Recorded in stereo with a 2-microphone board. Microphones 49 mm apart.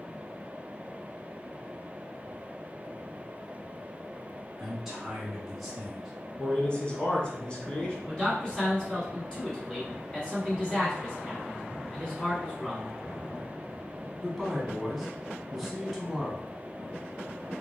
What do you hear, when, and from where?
4.6 s a man speaking: 5° right (ahead or behind), 1.8 m
6.4 s a man speaking: 20° left (ahead or behind), 1.2 m
8.1 s a man speaking: 20° left (ahead or behind), 1.8 m
14.2 s a man speaking: centre (ahead or behind), 1.1 m